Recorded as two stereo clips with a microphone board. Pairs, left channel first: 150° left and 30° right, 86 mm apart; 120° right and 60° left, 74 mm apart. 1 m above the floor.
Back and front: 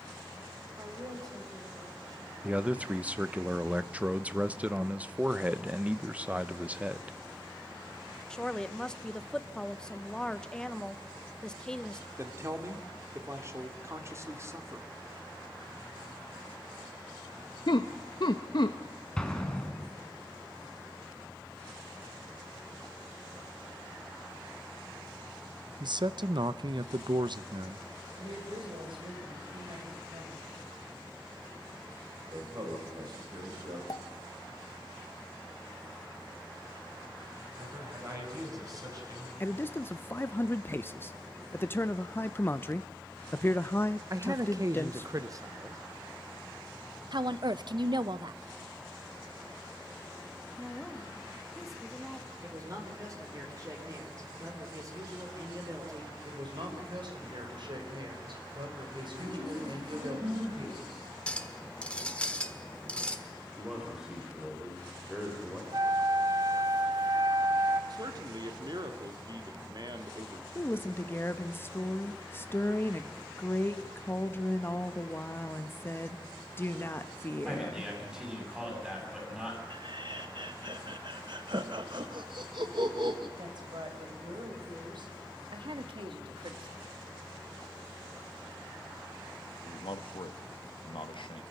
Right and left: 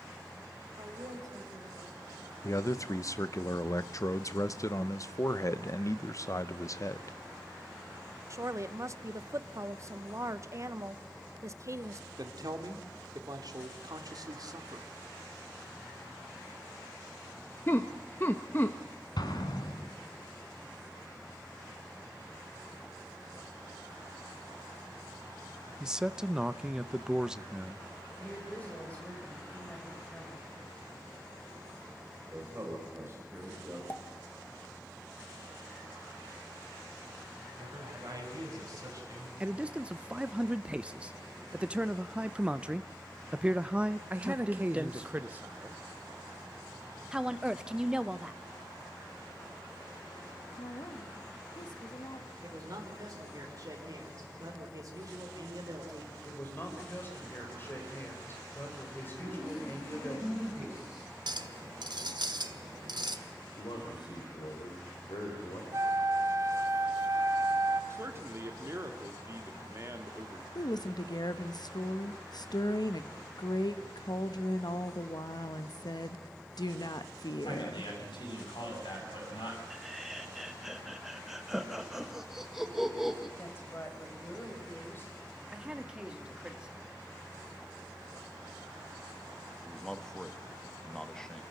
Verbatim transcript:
The other three circular electrodes rested on his forehead and either side of his head. Surely it must be the footfall of some large animal. His cadence. Then tell me if I shall consciously suffer. Hmm, hmm, hmm. He set to knocking at the doors again. At a distance of five hundred paces, at the turn of a high promontory, appeared a high, I had occasion to criticize. How on earth can you know all that? No, this is not. It was not the custom here to shake hands, but with his usual amiability. It was not the custom here to shake hands, but with his usual amiability. Certainly, if miracles be the command over. We listened to Garabin's story, stirring a great cauldron all the while, and said, "Do not fear." I think I continue to call it that, but not. That's right. When your ears, I had occasion to criticize. Not afraid, not ashamed.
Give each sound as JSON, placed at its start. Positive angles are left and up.
{"t": 0.8, "sound": "a woman speaking", "azimuth_deg": 20, "distance_m": 5.5}
{"t": 2.4, "sound": "a man speaking", "azimuth_deg": -95, "distance_m": 0.7}
{"t": 8.3, "sound": "a woman speaking", "azimuth_deg": 75, "distance_m": 0.9}
{"t": 12.2, "sound": "a man speaking", "azimuth_deg": 30, "distance_m": 2.5}
{"t": 17.7, "sound": "laughter", "azimuth_deg": 180, "distance_m": 0.9}
{"t": 19.2, "sound": "an explosion", "azimuth_deg": -130, "distance_m": 2.0}
{"t": 25.8, "sound": "a man speaking", "azimuth_deg": -20, "distance_m": 0.7}
{"t": 28.2, "sound": "a woman speaking", "azimuth_deg": -45, "distance_m": 5.0}
{"t": 32.3, "sound": "a man speaking", "azimuth_deg": 5, "distance_m": 4.5}
{"t": 33.9, "sound": "a pop", "azimuth_deg": 180, "distance_m": 1.4}
{"t": 37.6, "sound": "a man speaking", "azimuth_deg": 15, "distance_m": 6.5}
{"t": 39.4, "sound": "a man speaking", "azimuth_deg": 120, "distance_m": 0.6}
{"t": 44.1, "sound": "a man speaking", "azimuth_deg": 5, "distance_m": 0.7}
{"t": 47.1, "sound": "a woman speaking", "azimuth_deg": -15, "distance_m": 0.7}
{"t": 50.6, "sound": "a woman speaking", "azimuth_deg": -115, "distance_m": 1.8}
{"t": 52.4, "sound": "a man speaking", "azimuth_deg": 20, "distance_m": 4.0}
{"t": 56.2, "sound": "a man speaking", "azimuth_deg": -60, "distance_m": 5.0}
{"t": 59.2, "sound": "a man speaking", "azimuth_deg": -65, "distance_m": 9.0}
{"t": 61.3, "sound": "a clink", "azimuth_deg": 75, "distance_m": 1.5}
{"t": 63.5, "sound": "a man speaking", "azimuth_deg": -110, "distance_m": 4.5}
{"t": 65.7, "sound": "a flute", "azimuth_deg": 15, "distance_m": 1.2}
{"t": 67.9, "sound": "a man speaking", "azimuth_deg": 10, "distance_m": 2.5}
{"t": 70.5, "sound": "a woman speaking", "azimuth_deg": -145, "distance_m": 0.9}
{"t": 77.5, "sound": "a man speaking", "azimuth_deg": -110, "distance_m": 9.0}
{"t": 79.7, "sound": "laughter", "azimuth_deg": -25, "distance_m": 1.5}
{"t": 83.4, "sound": "a woman speaking", "azimuth_deg": -60, "distance_m": 4.0}
{"t": 85.5, "sound": "a man speaking", "azimuth_deg": -15, "distance_m": 2.0}
{"t": 89.6, "sound": "a man speaking", "azimuth_deg": 160, "distance_m": 1.4}